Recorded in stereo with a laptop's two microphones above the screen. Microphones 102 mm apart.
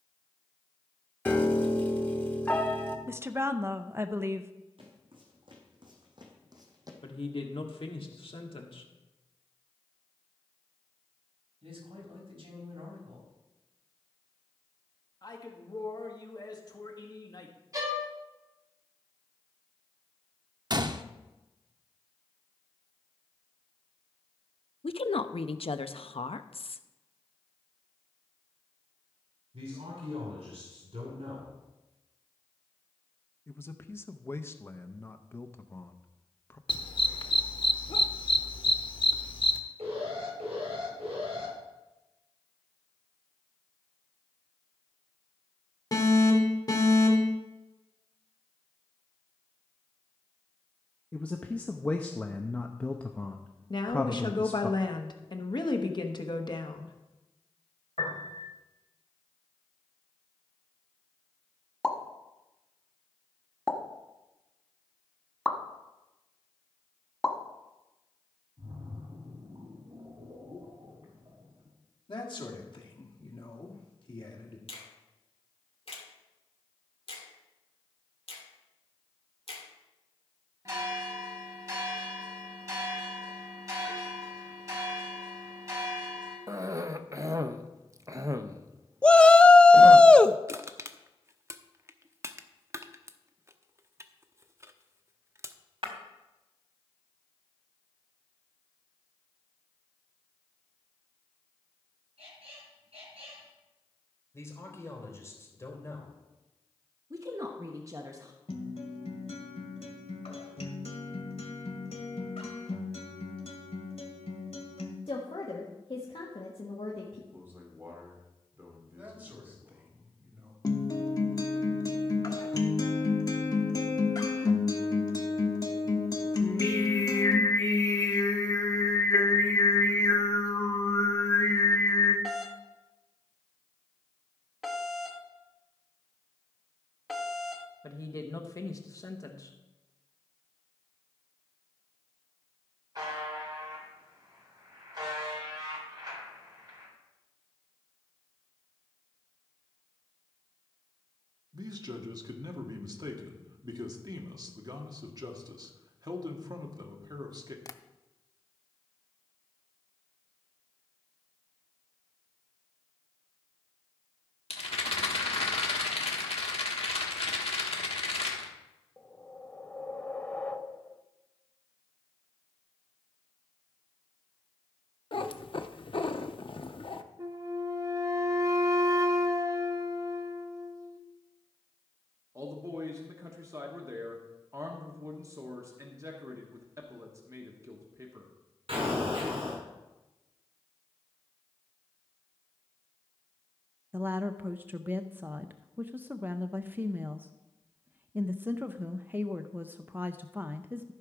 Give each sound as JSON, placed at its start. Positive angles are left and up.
{"t": 1.2, "sound": "a piano", "side_deg": 15, "distance_m": 0.8}
{"t": 3.1, "sound": "a woman speaking", "side_deg": -25, "distance_m": 0.7}
{"t": 4.8, "sound": "footsteps", "side_deg": -55, "distance_m": 3.5}
{"t": 7.0, "sound": "a woman speaking", "side_deg": 60, "distance_m": 1.6}
{"t": 11.6, "sound": "a man speaking", "side_deg": -60, "distance_m": 4.5}
{"t": 15.2, "sound": "a man speaking", "side_deg": 40, "distance_m": 1.8}
{"t": 17.7, "sound": "a violin", "side_deg": -35, "distance_m": 3.0}
{"t": 20.7, "sound": "a gunshot", "side_deg": -45, "distance_m": 0.6}
{"t": 24.8, "sound": "a woman speaking", "side_deg": 65, "distance_m": 0.6}
{"t": 29.5, "sound": "a man speaking", "side_deg": -85, "distance_m": 2.5}
{"t": 33.5, "sound": "a man speaking", "side_deg": 25, "distance_m": 0.5}
{"t": 36.7, "sound": "a dog barking", "side_deg": 55, "distance_m": 0.8}
{"t": 39.8, "sound": "an alarm", "side_deg": -75, "distance_m": 6.0}
{"t": 45.9, "sound": "an alarm", "side_deg": 40, "distance_m": 2.5}
{"t": 51.1, "sound": "a man speaking", "side_deg": 15, "distance_m": 0.8}
{"t": 53.7, "sound": "a woman speaking", "side_deg": 45, "distance_m": 1.0}
{"t": 58.0, "sound": "a piano", "side_deg": 85, "distance_m": 2.5}
{"t": 61.8, "sound": "a pop", "side_deg": 5, "distance_m": 1.0}
{"t": 68.6, "sound": "a splash", "side_deg": -45, "distance_m": 4.5}
{"t": 72.1, "sound": "a man speaking", "side_deg": 55, "distance_m": 1.9}
{"t": 74.7, "sound": "a finger snap", "side_deg": 65, "distance_m": 2.0}
{"t": 80.7, "sound": "a bell", "side_deg": -30, "distance_m": 4.5}
{"t": 86.5, "sound": "a cough", "side_deg": -30, "distance_m": 0.6}
{"t": 89.0, "sound": "a shout", "side_deg": 10, "distance_m": 0.5}
{"t": 90.5, "sound": "crushing", "side_deg": -25, "distance_m": 0.8}
{"t": 95.8, "sound": "breaking glass", "side_deg": -65, "distance_m": 1.3}
{"t": 102.2, "sound": "a squeak", "side_deg": -70, "distance_m": 6.5}
{"t": 104.3, "sound": "a man speaking", "side_deg": 30, "distance_m": 3.0}
{"t": 107.1, "sound": "a woman speaking", "side_deg": -30, "distance_m": 1.1}
{"t": 108.5, "sound": "a guitar", "side_deg": 80, "distance_m": 1.8}
{"t": 115.1, "sound": "a woman speaking", "side_deg": 60, "distance_m": 1.4}
{"t": 117.3, "sound": "a man speaking", "side_deg": -20, "distance_m": 3.0}
{"t": 119.0, "sound": "a man speaking", "side_deg": -15, "distance_m": 4.0}
{"t": 120.6, "sound": "a guitar", "side_deg": 40, "distance_m": 1.4}
{"t": 126.4, "sound": "singing", "side_deg": 35, "distance_m": 1.6}
{"t": 132.2, "sound": "a doorbell", "side_deg": 0, "distance_m": 1.5}
{"t": 137.8, "sound": "a woman speaking", "side_deg": 35, "distance_m": 1.0}
{"t": 142.9, "sound": "a buzzer", "side_deg": -40, "distance_m": 4.0}
{"t": 151.5, "sound": "a man speaking", "side_deg": -40, "distance_m": 1.7}
{"t": 157.7, "sound": "tapping", "side_deg": 35, "distance_m": 0.5}
{"t": 164.5, "sound": "a rattle", "side_deg": 75, "distance_m": 1.5}
{"t": 169.0, "sound": "a whoosh", "side_deg": 15, "distance_m": 0.7}
{"t": 175.1, "sound": "a cat meowing", "side_deg": 55, "distance_m": 0.5}
{"t": 177.2, "sound": "a flute", "side_deg": -35, "distance_m": 0.8}
{"t": 182.3, "sound": "a man speaking", "side_deg": -30, "distance_m": 1.1}
{"t": 188.7, "sound": "an explosion", "side_deg": -60, "distance_m": 5.5}
{"t": 193.9, "sound": "a woman speaking", "side_deg": -20, "distance_m": 0.5}